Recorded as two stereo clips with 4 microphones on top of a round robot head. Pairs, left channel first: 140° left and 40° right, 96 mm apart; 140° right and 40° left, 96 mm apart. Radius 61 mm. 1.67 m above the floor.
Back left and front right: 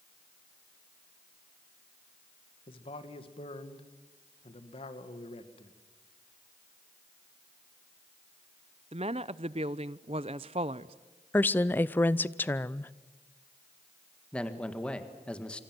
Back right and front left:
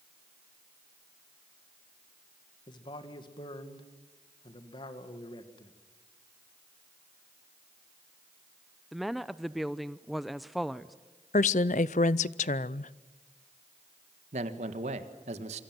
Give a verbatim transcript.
His body is burned and a barrow erected. The manner of the building was as follows. Person, a forensic term. Then it went away, as mysterious.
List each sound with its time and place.
2.7 s a man speaking: 175° left, 2 m
8.9 s a woman speaking: 50° right, 0.5 m
11.3 s a woman speaking: 150° right, 0.5 m
14.3 s a man speaking: 60° left, 1.8 m